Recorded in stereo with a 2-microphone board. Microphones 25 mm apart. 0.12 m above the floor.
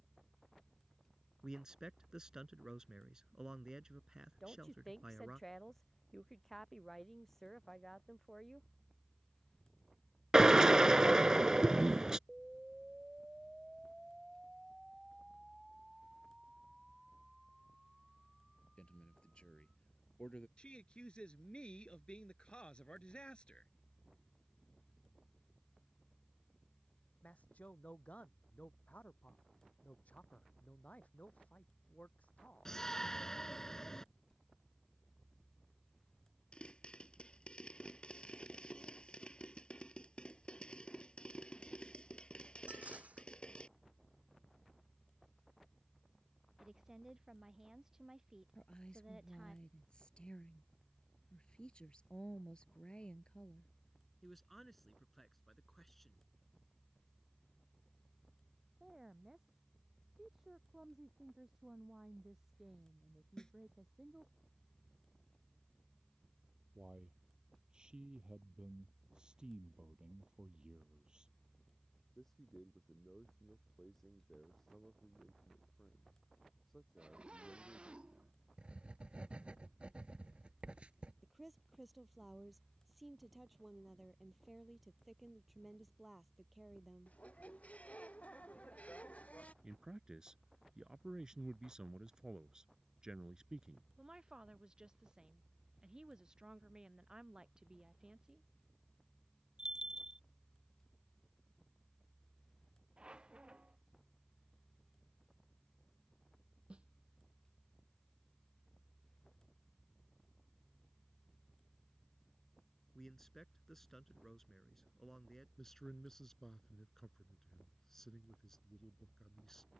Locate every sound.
1.4 s a man speaking: 30° right (ahead or behind)
4.4 s a woman speaking: 15° left (ahead or behind)
10.3 s a drill: 25° right (ahead or behind)
12.3 s an explosion: 10° right (ahead or behind)
18.8 s a man speaking: 45° left (ahead or behind)
20.6 s a man speaking: 45° left (ahead or behind)
27.2 s a man speaking: 75° left (ahead or behind)
32.6 s a shout: 20° left (ahead or behind)
36.5 s a pop: 45° left (ahead or behind)
42.7 s dishes clattering: 75° right (ahead or behind)
46.6 s a woman speaking: 20° right (ahead or behind)
48.5 s a woman speaking: 40° left (ahead or behind)
54.2 s a man speaking: 10° left (ahead or behind)
58.8 s a woman speaking: 15° right (ahead or behind)
63.4 s a snare drum: 25° left (ahead or behind)
66.8 s a man speaking: 35° right (ahead or behind)
72.1 s a man speaking: 10° left (ahead or behind)
77.0 s a scream: 45° right (ahead or behind)
78.6 s writing: 55° right (ahead or behind)
81.2 s a woman speaking: centre (ahead or behind)
87.1 s a squeak: 65° left (ahead or behind)
89.6 s a man speaking: 30° right (ahead or behind)
94.0 s a woman speaking: 30° right (ahead or behind)
99.6 s a bell: 35° right (ahead or behind)
103.0 s a squeak: 40° right (ahead or behind)
106.7 s a snare drum: 50° right (ahead or behind)
113.0 s a man speaking: 10° left (ahead or behind)
115.6 s a man speaking: 15° left (ahead or behind)